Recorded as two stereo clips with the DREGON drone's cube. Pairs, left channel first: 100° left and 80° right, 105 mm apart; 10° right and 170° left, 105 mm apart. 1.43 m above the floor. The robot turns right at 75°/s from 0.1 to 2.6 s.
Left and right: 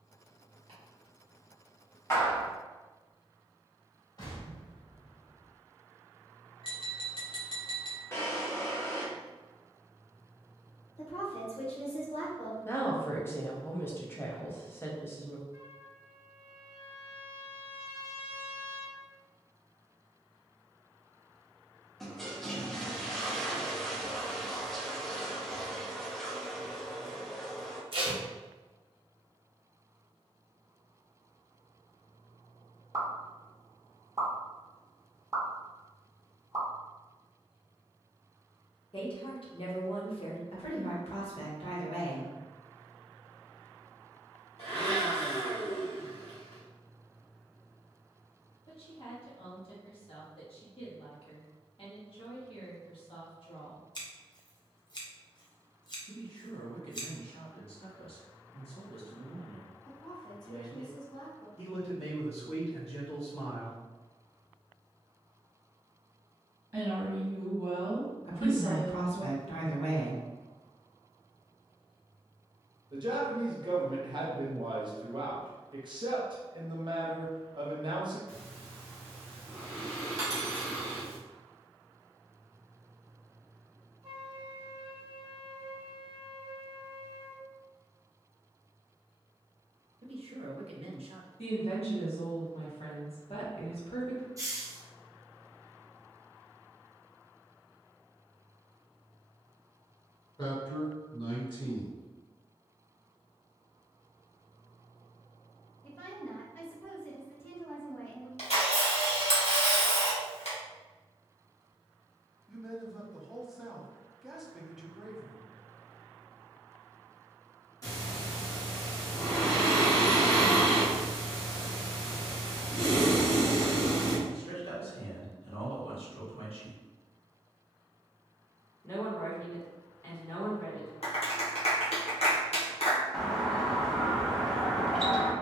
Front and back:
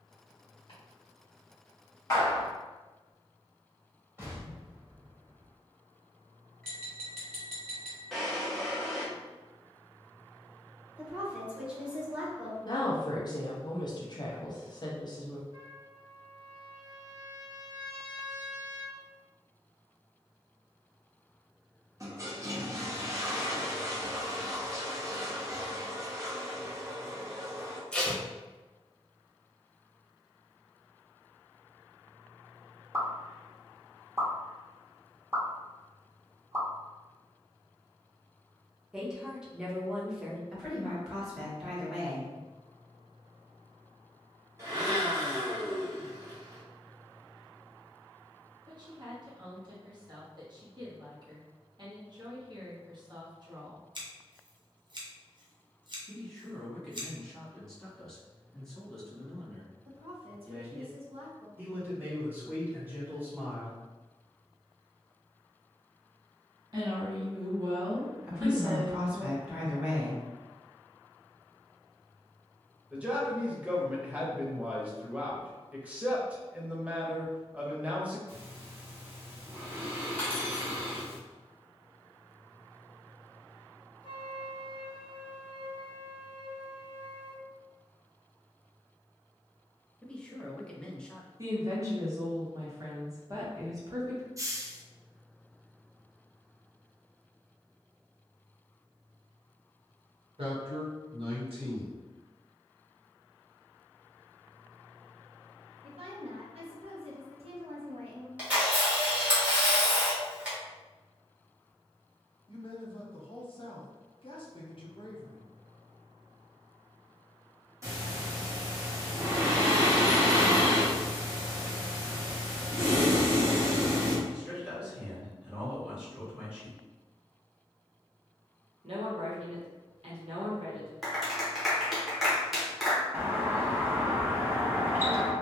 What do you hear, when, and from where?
0.7 s chopping: 40° right, 1.3 m; by 0.8 s 35° right, 1.3 m
2.1 s a clap: 40° left, 1.3 m; by 2.5 s 70° left, 1.3 m
4.2 s an explosion: 115° left, 1.5 m
6.6 s tapping: 70° left, 1.0 m
8.1 s a drawer: 75° left, 0.7 m
11.0 s a woman speaking: 90° left, 0.8 m
12.7 s a woman speaking: 30° left, 0.7 m
15.5 s a trumpet: 135° right, 0.8 m
22.0 s a toilet flushing: 175° right, 0.5 m
27.9 s tape being pulled: 90° right, 0.7 m
32.9 s a pop: 130° right, 0.8 m
38.9 s a woman speaking: 85° left, 0.8 m
40.5 s a woman speaking: 85° left, 1.3 m
44.6 s a blender: 115° left, 1.3 m
48.7 s a woman speaking: 125° left, 1.0 m
54.0 s scissors: 140° left, 0.6 m
56.1 s a man speaking: 75° left, 1.2 m
59.9 s a woman speaking: 145° left, 0.8 m
61.6 s a man speaking: 95° left, 1.3 m
66.7 s a woman speaking: 135° right, 1.2 m
68.2 s a woman speaking: 95° left, 1.1 m
72.9 s a man speaking: 115° right, 0.8 m
78.3 s breathing: 160° left, 1.0 m
80.2 s cutlery clinking: 65° right, 0.8 m
84.0 s a flute: 50° right, 0.7 m
90.0 s a man speaking: 90° right, 0.7 m
91.4 s a woman speaking: 115° left, 0.9 m
94.4 s a hiss: 130° right, 0.5 m
100.4 s a man speaking: 145° left, 1.3 m
105.8 s a woman speaking: 165° left, 0.6 m
108.4 s a camera shutter: 95° left, 1.2 m
112.5 s a man speaking: 10° left, 0.8 m
117.8 s breathing: 130° left, 1.1 m
124.3 s a man speaking: 90° left, 1.3 m
128.8 s a woman speaking: 165° left, 1.1 m
131.0 s a clap: 80° left, 0.8 m
133.1 s a doorbell: 175° left, 0.7 m